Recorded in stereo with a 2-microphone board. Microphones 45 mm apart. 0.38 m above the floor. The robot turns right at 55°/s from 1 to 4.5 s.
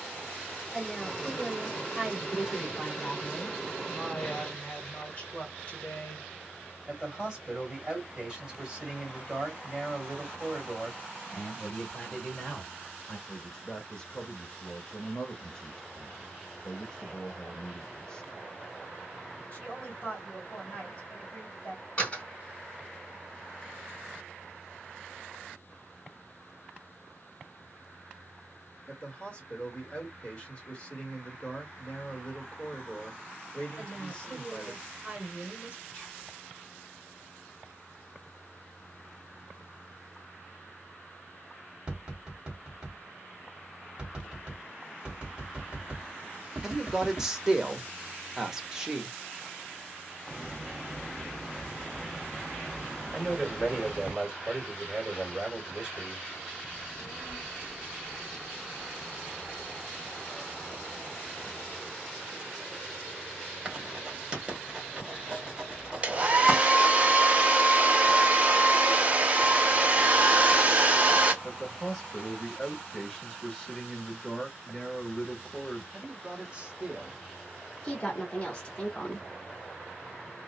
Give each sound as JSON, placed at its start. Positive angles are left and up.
{"t": 0.7, "sound": "a woman speaking", "azimuth_deg": 180, "distance_m": 1.8}
{"t": 2.3, "sound": "a woman speaking", "azimuth_deg": -30, "distance_m": 1.2}
{"t": 3.9, "sound": "a woman speaking", "azimuth_deg": 10, "distance_m": 1.3}
{"t": 6.9, "sound": "a man speaking", "side_deg": -10, "distance_m": 2.0}
{"t": 11.3, "sound": "a man speaking", "side_deg": 25, "distance_m": 1.7}
{"t": 13.3, "sound": "a man speaking", "side_deg": 15, "distance_m": 1.0}
{"t": 19.5, "sound": "a woman speaking", "side_deg": 25, "distance_m": 1.9}
{"t": 22.0, "sound": "a door slam", "side_deg": 30, "distance_m": 1.9}
{"t": 28.9, "sound": "a man speaking", "side_deg": 25, "distance_m": 1.3}
{"t": 33.8, "sound": "a woman speaking", "side_deg": -35, "distance_m": 1.4}
{"t": 35.9, "sound": "whispering", "side_deg": 15, "distance_m": 1.8}
{"t": 41.9, "sound": "tapping", "side_deg": -20, "distance_m": 1.5}
{"t": 46.6, "sound": "a man speaking", "side_deg": -10, "distance_m": 0.8}
{"t": 50.3, "sound": "a hiss", "side_deg": 10, "distance_m": 1.7}
{"t": 53.1, "sound": "a man speaking", "side_deg": -20, "distance_m": 2.0}
{"t": 56.7, "sound": "a child speaking", "side_deg": 50, "distance_m": 1.1}
{"t": 63.6, "sound": "writing", "side_deg": -20, "distance_m": 1.5}
{"t": 66.0, "sound": "a hair dryer", "side_deg": -30, "distance_m": 0.6}
{"t": 71.4, "sound": "a man speaking", "side_deg": 10, "distance_m": 1.1}
{"t": 75.9, "sound": "a man speaking", "side_deg": -20, "distance_m": 1.8}
{"t": 77.8, "sound": "a woman speaking", "side_deg": 25, "distance_m": 1.0}